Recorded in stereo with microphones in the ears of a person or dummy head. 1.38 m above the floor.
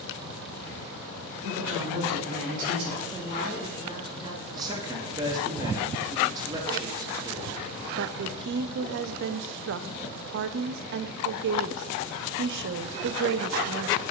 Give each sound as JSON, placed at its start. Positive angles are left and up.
{"t": 1.4, "sound": "a woman speaking", "side_deg": -70, "distance_m": 4.5}
{"t": 3.1, "sound": "a woman speaking", "side_deg": -25, "distance_m": 3.0}
{"t": 4.5, "sound": "a man speaking", "side_deg": -20, "distance_m": 1.7}
{"t": 8.0, "sound": "a woman speaking", "side_deg": -65, "distance_m": 0.5}